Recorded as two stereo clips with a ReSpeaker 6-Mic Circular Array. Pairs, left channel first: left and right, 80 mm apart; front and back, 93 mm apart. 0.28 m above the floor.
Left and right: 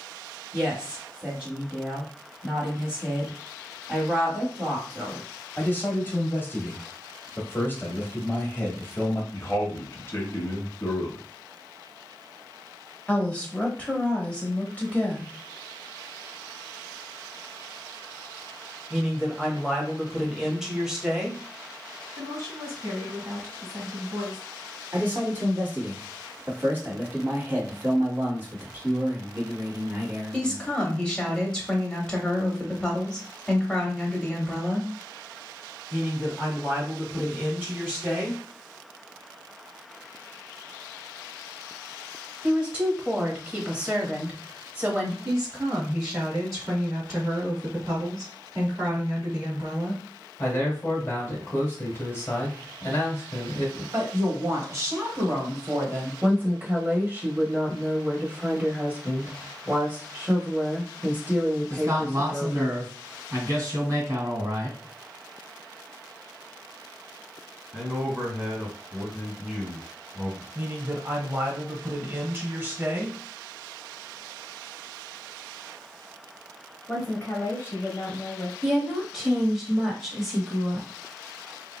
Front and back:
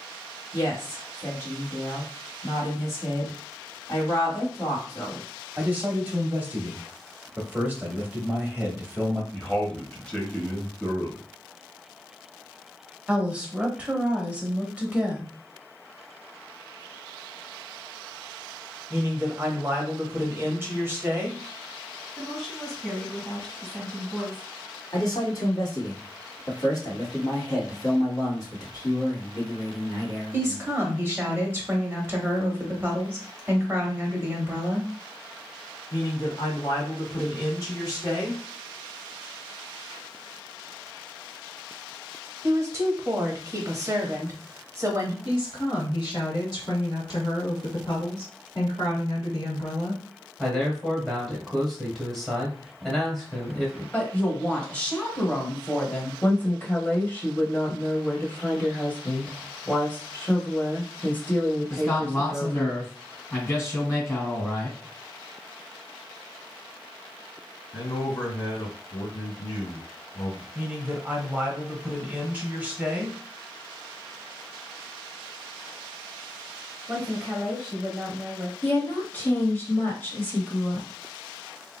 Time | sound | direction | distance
0.5 | a woman speaking | 20° right | 1.6 m
5.6 | a man speaking | 125° left | 1.0 m
9.3 | a man speaking | 75° left | 1.0 m
13.1 | a woman speaking | 130° left | 0.9 m
18.9 | a man speaking | 165° right | 1.0 m
22.2 | a woman speaking | 85° right | 1.4 m
24.9 | a man speaking | 25° right | 1.4 m
30.3 | a woman speaking | 155° left | 1.1 m
35.9 | a man speaking | 30° right | 1.7 m
42.4 | a woman speaking | 155° right | 1.0 m
45.2 | a woman speaking | 30° right | 1.6 m
50.4 | a man speaking | 85° left | 1.5 m
53.9 | a woman speaking | 65° right | 1.2 m
56.2 | a woman speaking | 50° right | 1.1 m
61.7 | a man speaking | 45° right | 2 m
67.7 | a man speaking | 20° right | 2.5 m
70.5 | a man speaking | 120° right | 1.1 m
76.9 | a woman speaking | 105° left | 1.0 m
78.6 | a woman speaking | 10° right | 1.0 m